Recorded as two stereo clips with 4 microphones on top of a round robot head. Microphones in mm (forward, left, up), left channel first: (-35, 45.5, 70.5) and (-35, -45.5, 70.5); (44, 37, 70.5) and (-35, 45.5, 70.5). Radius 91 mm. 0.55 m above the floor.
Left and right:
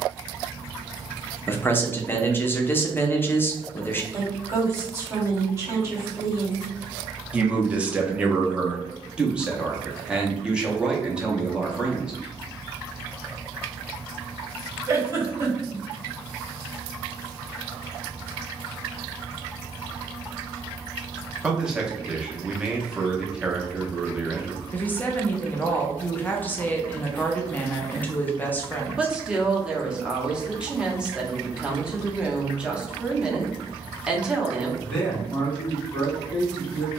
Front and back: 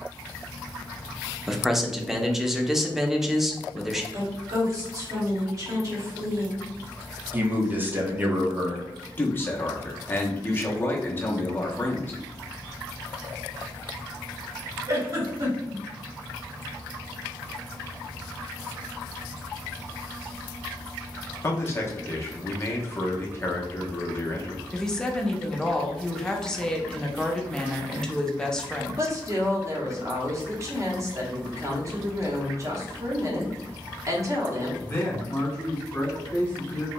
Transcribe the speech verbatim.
Of present advantages or disadvantages, whether she... Like ghosts from an enchanter fleeing. He moved a step nearer her. Do, said Arthur, and you shall write and tell me of our friends. Of this expedition, we may infer the character of earlier entry. If he said anything at all, he would have to say it in a guarded manner and to his best friends. But still, there is always the chance that he would come to the room just for a minute and tell him. Then, Arthur's breathtaking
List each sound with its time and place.
1.5 s a man speaking: 95° left, 0.6 m
4.1 s a woman speaking: 150° right, 1.9 m
7.3 s a man speaking: 150° right, 0.8 m
9.2 s a man speaking: 25° right, 0.7 m
14.9 s a giggle: 150° right, 1.9 m
21.4 s a man speaking: 15° right, 0.8 m
24.7 s a woman speaking: 65° left, 0.7 m
29.0 s a woman speaking: 165° right, 0.9 m
34.8 s a man speaking: 20° left, 1.2 m